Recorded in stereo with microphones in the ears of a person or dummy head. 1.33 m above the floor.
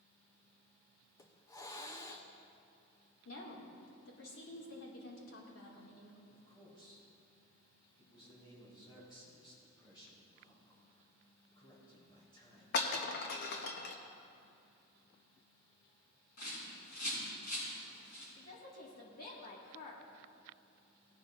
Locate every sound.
1.2 s a hiss: 20° left (ahead or behind), 0.7 m
3.2 s a woman speaking: 70° left (ahead or behind), 2.5 m
6.3 s a man speaking: 25° left (ahead or behind), 4 m
12.7 s breaking glass: 55° left (ahead or behind), 0.9 m
16.4 s a bird: 60° left (ahead or behind), 4.5 m
18.4 s a woman speaking: 55° left (ahead or behind), 2 m